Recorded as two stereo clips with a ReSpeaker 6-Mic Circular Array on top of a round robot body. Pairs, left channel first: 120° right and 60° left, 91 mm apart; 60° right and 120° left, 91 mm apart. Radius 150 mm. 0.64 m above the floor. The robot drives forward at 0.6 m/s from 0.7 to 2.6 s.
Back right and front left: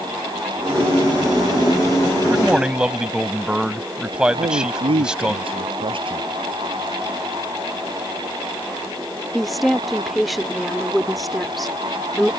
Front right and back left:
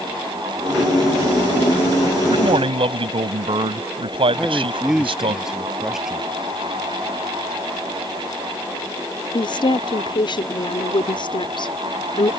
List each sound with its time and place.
2.3 s a man speaking: 140° left
4.4 s a man speaking: 35° left
9.3 s a woman speaking: 30° right